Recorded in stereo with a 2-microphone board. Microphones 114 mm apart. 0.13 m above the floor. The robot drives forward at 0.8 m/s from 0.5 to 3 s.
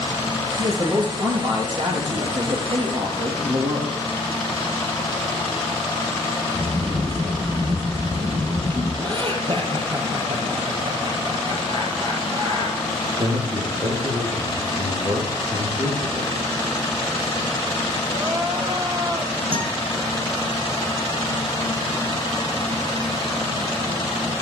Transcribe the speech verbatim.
He is the most unwise strategy to hit any offer in the world.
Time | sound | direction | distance
0.6 | a man speaking | 45° right (ahead or behind) | 6 m
6.5 | a crack | 60° right (ahead or behind) | 7.5 m
9.0 | laughter | 50° right (ahead or behind) | 4 m
13.2 | a man speaking | 50° right (ahead or behind) | 6 m
18.1 | crying | 45° right (ahead or behind) | 4.5 m
19.5 | a guitar | 50° right (ahead or behind) | 4 m